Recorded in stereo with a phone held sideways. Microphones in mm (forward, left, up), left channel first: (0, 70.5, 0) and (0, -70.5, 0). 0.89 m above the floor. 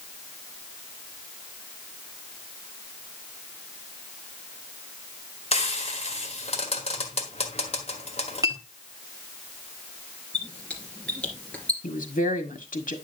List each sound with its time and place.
5.5 s frying: 50° left (ahead or behind), 1.6 m
8.4 s a clink: 25° right (ahead or behind), 1.6 m
10.3 s a squeak: 10° left (ahead or behind), 3 m
11.8 s a woman speaking: 80° left, 1.7 m